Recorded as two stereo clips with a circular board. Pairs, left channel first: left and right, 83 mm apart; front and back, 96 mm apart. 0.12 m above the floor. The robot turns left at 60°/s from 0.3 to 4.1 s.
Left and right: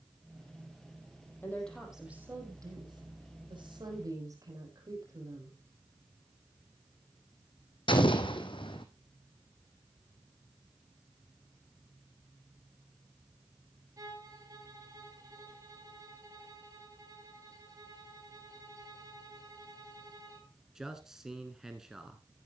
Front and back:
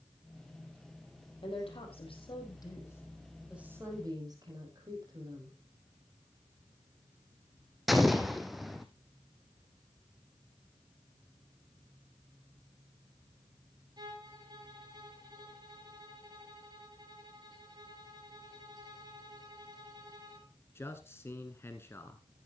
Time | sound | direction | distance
1.4 | a woman speaking | 25° left | 6 m
7.9 | an explosion | 90° left | 1.1 m
14.0 | a violin | 135° right | 6.5 m
20.8 | a man speaking | 15° right | 1.1 m